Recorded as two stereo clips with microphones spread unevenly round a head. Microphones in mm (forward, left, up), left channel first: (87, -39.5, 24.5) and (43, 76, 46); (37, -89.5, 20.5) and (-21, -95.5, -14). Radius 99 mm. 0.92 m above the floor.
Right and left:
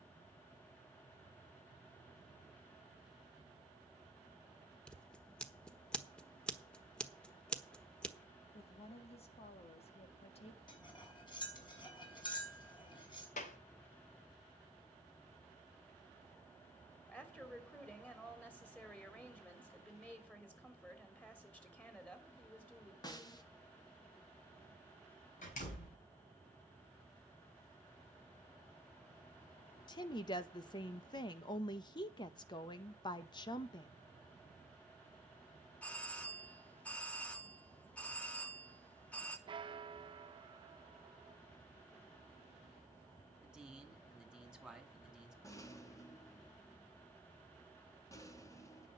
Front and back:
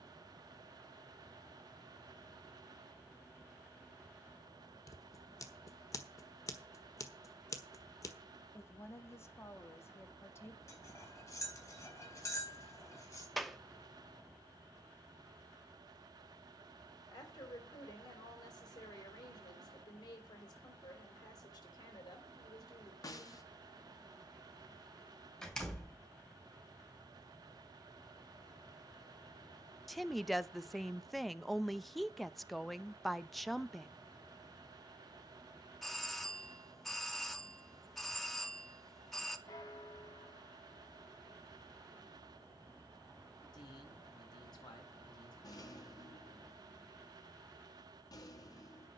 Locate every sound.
4.9 s scissors: 15° left, 1.2 m
8.5 s a woman speaking: 45° right, 1.7 m
10.7 s cutlery clinking: 20° right, 4.5 m
13.4 s a clap: 85° right, 1.3 m
17.1 s a woman speaking: 5° left, 3.5 m
23.0 s a snare drum: 20° right, 1.7 m
25.4 s a door slam: 70° right, 4 m
29.9 s a woman speaking: 105° right, 0.7 m
35.8 s a doorbell: 125° right, 1.1 m
39.5 s a bell: 65° left, 0.6 m
43.4 s a man speaking: 25° left, 2.5 m
45.4 s a rattle: 10° right, 1.9 m